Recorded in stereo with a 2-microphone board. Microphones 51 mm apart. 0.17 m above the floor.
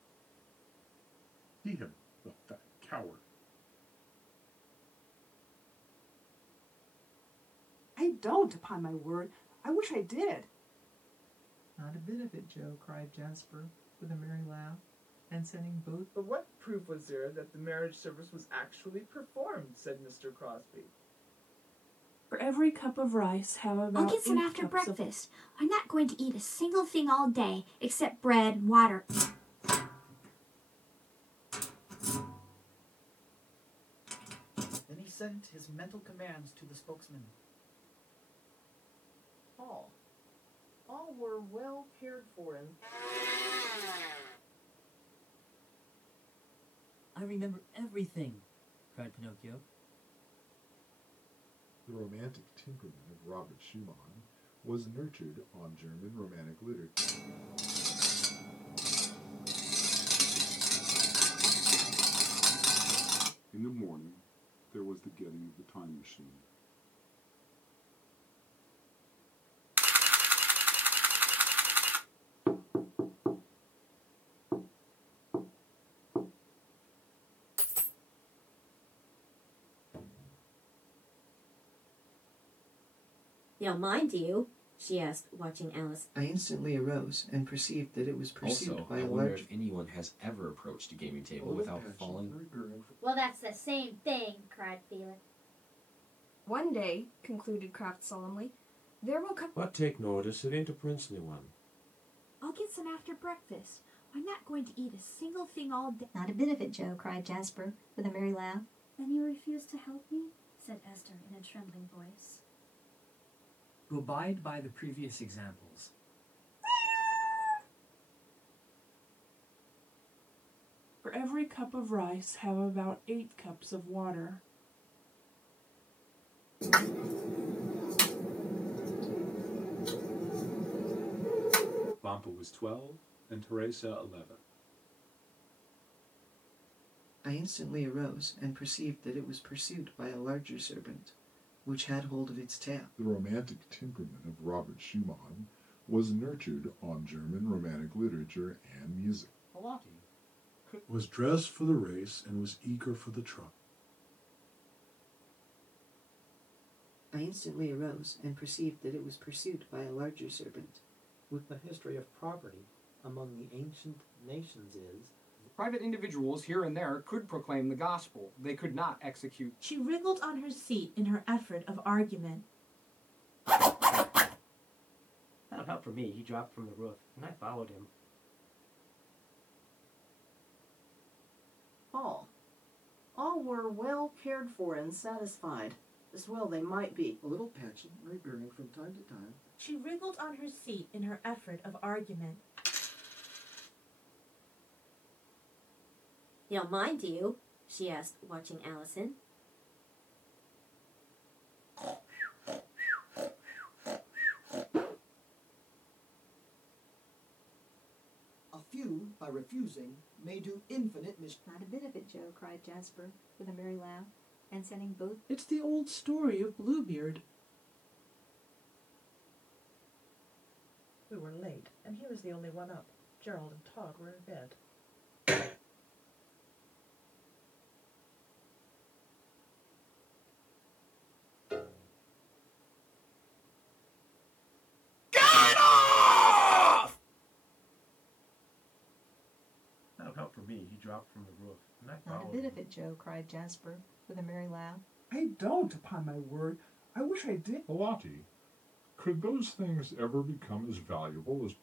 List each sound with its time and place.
1.6 s a man speaking: centre (ahead or behind), 2 m
8.0 s a woman speaking: 15° right (ahead or behind), 1.1 m
11.8 s a woman speaking: 50° right (ahead or behind), 2.0 m
16.1 s a woman speaking: 40° right (ahead or behind), 2.0 m
22.3 s a woman speaking: 50° left (ahead or behind), 1.6 m
23.9 s a woman speaking: 5° left (ahead or behind), 1.1 m
29.1 s a cupboard door: 5° left (ahead or behind), 0.9 m
34.9 s a man speaking: 30° left (ahead or behind), 2.5 m
39.6 s a woman speaking: 40° right (ahead or behind), 2.5 m
42.8 s a blender: 65° left (ahead or behind), 1.0 m
47.1 s a man speaking: centre (ahead or behind), 1.2 m
51.9 s a man speaking: 20° right (ahead or behind), 1.3 m
57.0 s a clink: 5° right (ahead or behind), 1.1 m
63.5 s a man speaking: 25° left (ahead or behind), 1.7 m
69.8 s a camera shutter: 40° right (ahead or behind), 0.6 m
72.5 s knocking: 25° right (ahead or behind), 1.1 m
77.6 s a dropped coin: 75° right (ahead or behind), 1.4 m
79.9 s a cupboard door: 35° left (ahead or behind), 1.9 m
83.6 s a woman speaking: 40° right (ahead or behind), 1.6 m
86.2 s a man speaking: 30° right (ahead or behind), 2 m
88.4 s a man speaking: 10° right (ahead or behind), 1.5 m
91.4 s a man speaking: 35° left (ahead or behind), 1.7 m
93.0 s a woman speaking: 55° right (ahead or behind), 1.7 m
96.5 s a woman speaking: 25° left (ahead or behind), 1.3 m
99.6 s a man speaking: 50° left (ahead or behind), 1.8 m
102.4 s a woman speaking: 30° left (ahead or behind), 2.5 m
106.1 s a woman speaking: 10° right (ahead or behind), 1.1 m
109.0 s a woman speaking: 40° left (ahead or behind), 2.5 m
113.9 s a man speaking: 45° left (ahead or behind), 2 m
116.6 s a cat meowing: 45° right (ahead or behind), 2.0 m
121.0 s a woman speaking: 30° right (ahead or behind), 2.5 m
126.6 s a pop: 20° left (ahead or behind), 1.1 m
132.0 s a man speaking: centre (ahead or behind), 1.6 m
137.2 s a man speaking: 25° right (ahead or behind), 2 m
143.0 s a man speaking: 15° right (ahead or behind), 1.5 m
149.5 s a man speaking: 25° left (ahead or behind), 1.1 m
150.9 s a man speaking: 20° right (ahead or behind), 2 m
157.1 s a man speaking: 45° right (ahead or behind), 1.8 m
161.5 s a man speaking: 40° right (ahead or behind), 1.7 m
165.6 s a man speaking: 5° left (ahead or behind), 1.1 m
169.6 s a woman speaking: 15° right (ahead or behind), 1.5 m
173.5 s a zipper: 20° right (ahead or behind), 0.8 m
175.5 s a man speaking: 20° right (ahead or behind), 1.0 m
181.9 s a woman speaking: 35° right (ahead or behind), 1.8 m
187.2 s a man speaking: 40° right (ahead or behind), 1.4 m
189.6 s a woman speaking: 40° left (ahead or behind), 2.5 m
192.6 s a dropped coin: 50° left (ahead or behind), 0.7 m
196.5 s a woman speaking: 35° right (ahead or behind), 1.4 m
201.8 s snoring: 50° right (ahead or behind), 0.7 m
204.7 s a whoosh: 25° right (ahead or behind), 0.8 m
208.5 s a man speaking: 5° left (ahead or behind), 1.7 m
211.5 s a woman speaking: 40° left (ahead or behind), 1.6 m
215.3 s a woman speaking: 10° right (ahead or behind), 1.2 m
221.1 s a woman speaking: 30° left (ahead or behind), 2.5 m
225.3 s a gunshot: 30° right (ahead or behind), 0.8 m
231.5 s a piano: 20° right (ahead or behind), 2 m
235.1 s a shout: 20° left (ahead or behind), 1.1 m
240.0 s a man speaking: 45° left (ahead or behind), 2 m
242.1 s a woman speaking: 15° right (ahead or behind), 1.1 m
245.1 s a woman speaking: 40° right (ahead or behind), 2.5 m
247.7 s a man speaking: 50° right (ahead or behind), 1.9 m